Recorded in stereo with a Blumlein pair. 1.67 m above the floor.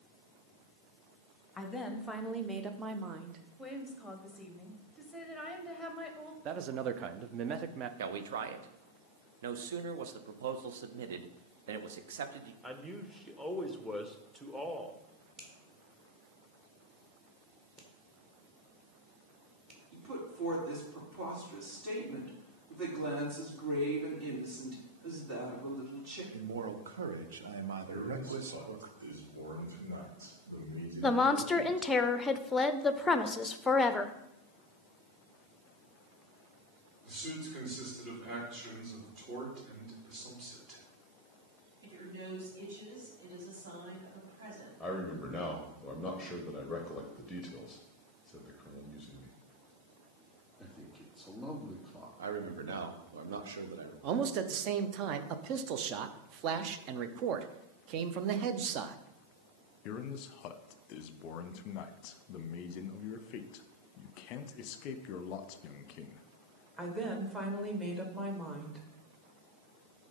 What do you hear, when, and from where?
1.6 s a woman speaking: 15° left, 1.3 m; by 3.5 s 45° right, 0.8 m
3.6 s a woman speaking: straight ahead, 1.4 m
6.5 s a man speaking: 35° right, 0.6 m
8.0 s a man speaking: 60° right, 0.7 m
12.6 s a man speaking: 5° right, 1.0 m
15.4 s a finger snap: 20° right, 1.7 m
19.9 s a woman speaking: 35° right, 4 m
26.3 s a man speaking: 65° right, 0.7 m
27.9 s a man speaking: 70° right, 2 m
31.0 s a woman speaking: 15° left, 0.6 m
37.0 s a man speaking: 30° right, 3.5 m
41.8 s a woman speaking: 60° right, 3.5 m
44.8 s a man speaking: straight ahead, 1.2 m
50.6 s a man speaking: 5° left, 3.5 m
52.2 s a man speaking: 65° right, 0.9 m
54.0 s a man speaking: 40° right, 0.7 m
59.9 s a man speaking: 40° left, 0.7 m
66.8 s a woman speaking: 15° right, 1.6 m